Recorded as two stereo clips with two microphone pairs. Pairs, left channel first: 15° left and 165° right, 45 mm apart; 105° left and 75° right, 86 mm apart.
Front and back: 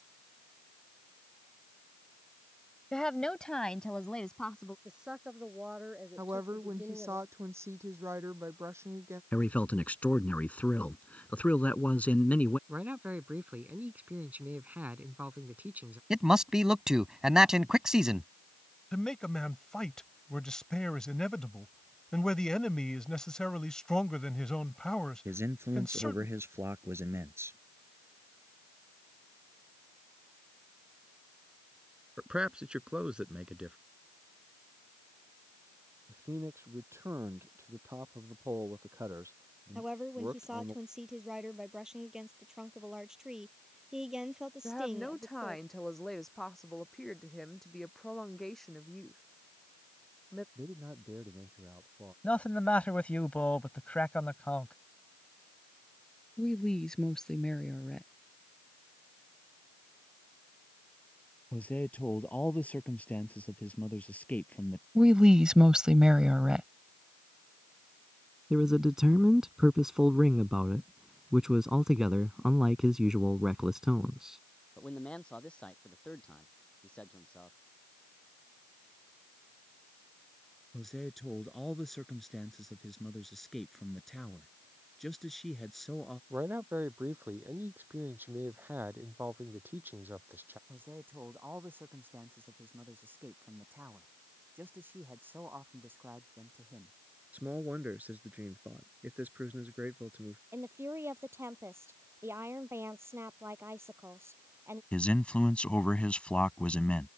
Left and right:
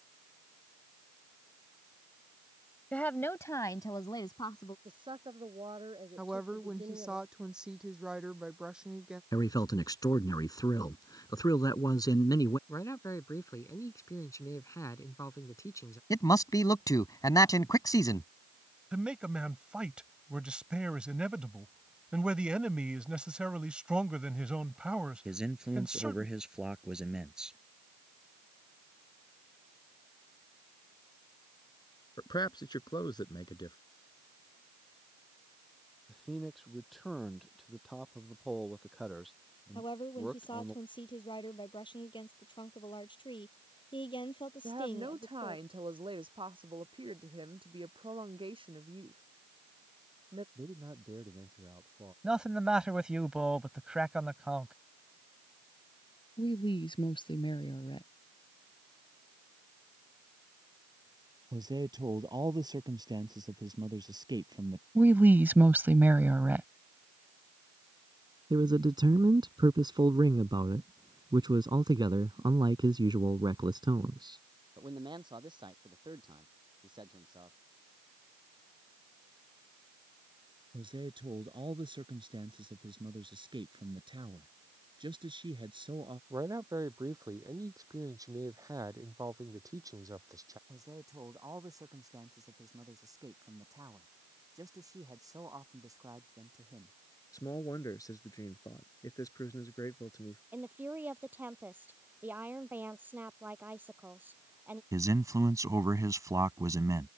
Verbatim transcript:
To have no tie until as late as possible to suck up the water as it However, when he sought to unseat his rider by brushing against... Harry felt an extraordinary thrill, a thrill that was in many ways... Write out very briefly any experience you may have had involving the teachings of... It must be looked to, and that in quick season. To make a man fight where despair is inevitable, and where the enemy is necessarily stronger than his own powers... His influence certain... over his flock was immense. But perhaps it's your clothes that make a difference. The phoenix returned to the top of the pole with the cutters. However, when he sought to unseat his rider by brushing against the trunk of a large tree, he again felt the sting. To have no tie until as late as possible appeared to him to be a prolongation of youth. They did not dare to venture out far. Nothing the matter with you, Bo, but the crack on the conch. We Lees mostly marry our ret. Hosea told all the circumstances of his mother's escape from the... We Lees mostly marry our ret. There was a determined, purposeful ring about it, which was altogether unlike his usual reckless tones. But when the man saw this sight for the third time, he said to himself... Hosea told all the circumstances of his mother's escape from the tower, just as she had so often... Write out very briefly any experience you may have had involving the teachings of this chapter. Hosea told all the circumstances of his mother's escape from the tower, just as she had so often described them to him. Small wonder, says the dream thought, if this person is grateful to me. In the fury of the tempest, the iron bands snapped like icicles, and his influence over his flock was immense.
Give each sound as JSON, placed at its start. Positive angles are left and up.
{"t": 2.9, "sound": "a woman speaking", "azimuth_deg": 60}
{"t": 4.8, "sound": "a woman speaking", "azimuth_deg": -95}
{"t": 6.2, "sound": "a woman speaking", "azimuth_deg": -160}
{"t": 9.3, "sound": "a man speaking", "azimuth_deg": 70}
{"t": 12.7, "sound": "a man speaking", "azimuth_deg": 150}
{"t": 16.1, "sound": "a man speaking", "azimuth_deg": 125}
{"t": 18.9, "sound": "a man speaking", "azimuth_deg": -25}
{"t": 25.2, "sound": "a man speaking", "azimuth_deg": -160}
{"t": 32.2, "sound": "a man speaking", "azimuth_deg": 130}
{"t": 36.1, "sound": "a man speaking", "azimuth_deg": -165}
{"t": 39.8, "sound": "a woman speaking", "azimuth_deg": 120}
{"t": 44.6, "sound": "a woman speaking", "azimuth_deg": -70}
{"t": 50.5, "sound": "a man speaking", "azimuth_deg": -120}
{"t": 52.2, "sound": "a man speaking", "azimuth_deg": -5}
{"t": 56.4, "sound": "a woman speaking", "azimuth_deg": 95}
{"t": 61.5, "sound": "a man speaking", "azimuth_deg": -40}
{"t": 65.0, "sound": "a woman speaking", "azimuth_deg": -115}
{"t": 68.5, "sound": "a man speaking", "azimuth_deg": -85}
{"t": 74.8, "sound": "a man speaking", "azimuth_deg": -50}
{"t": 80.7, "sound": "a man speaking", "azimuth_deg": -70}
{"t": 86.3, "sound": "a man speaking", "azimuth_deg": -125}
{"t": 90.7, "sound": "a man speaking", "azimuth_deg": -125}
{"t": 97.3, "sound": "a man speaking", "azimuth_deg": 145}
{"t": 100.5, "sound": "a woman speaking", "azimuth_deg": -145}
{"t": 104.9, "sound": "a man speaking", "azimuth_deg": -40}